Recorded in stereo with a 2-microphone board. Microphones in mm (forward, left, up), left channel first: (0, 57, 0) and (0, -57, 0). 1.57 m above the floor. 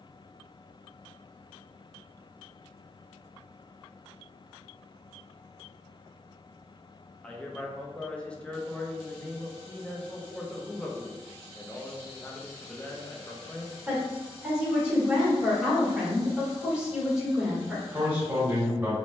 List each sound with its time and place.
7.2 s a man speaking: 10° left (ahead or behind), 0.6 m
13.9 s a woman speaking: 10° right (ahead or behind), 1.3 m
17.9 s a man speaking: 15° right (ahead or behind), 1.4 m